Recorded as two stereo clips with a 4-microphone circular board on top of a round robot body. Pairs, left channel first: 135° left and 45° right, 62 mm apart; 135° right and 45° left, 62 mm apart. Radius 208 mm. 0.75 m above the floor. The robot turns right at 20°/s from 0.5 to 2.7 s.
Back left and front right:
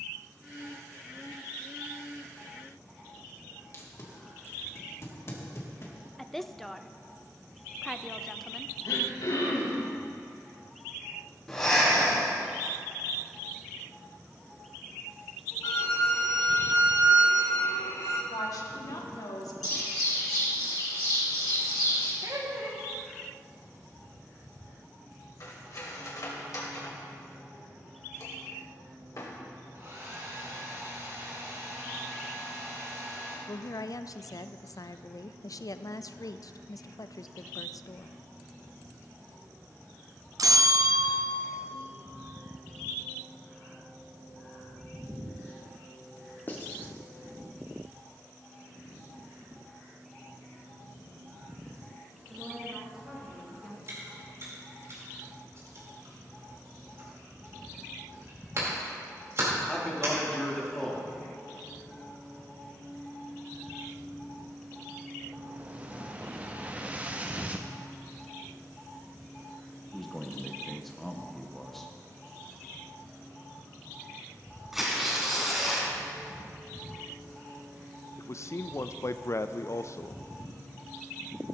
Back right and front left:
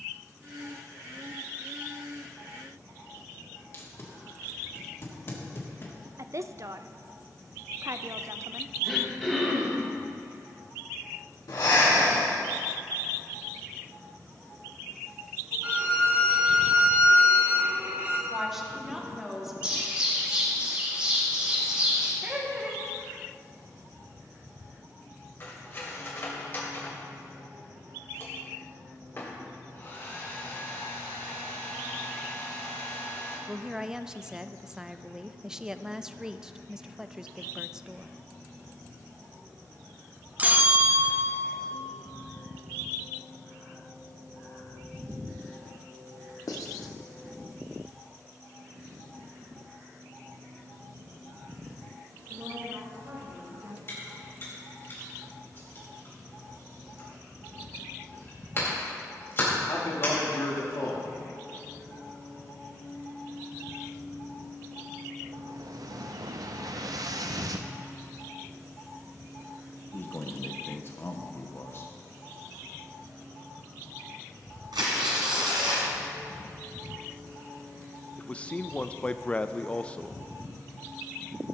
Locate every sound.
3.7 s tape being pulled: 175° left, 2.5 m
6.2 s a woman speaking: 50° left, 0.8 m
8.8 s throat clearing: 135° left, 3.5 m
11.5 s breathing: 145° right, 3 m
15.6 s a violin: 105° left, 2 m
18.3 s a woman speaking: 130° left, 1.9 m
19.6 s a bird: 115° left, 2.5 m
22.2 s laughter: 25° right, 2.5 m
25.4 s cutlery clinking: 170° left, 2 m
29.7 s a hair dryer: 85° right, 3.5 m
33.5 s a woman speaking: 125° left, 0.6 m
40.4 s a bell: 20° right, 0.8 m
46.5 s writing: 165° right, 0.9 m
52.3 s a woman speaking: 35° left, 2.5 m
53.9 s chewing: 85° right, 4.5 m
59.7 s a man speaking: 145° right, 3 m
65.2 s an explosion: 20° left, 0.5 m
69.9 s a man speaking: 140° right, 1.1 m
74.7 s tearing paper: 40° left, 1.2 m
78.2 s a man speaking: 155° left, 0.5 m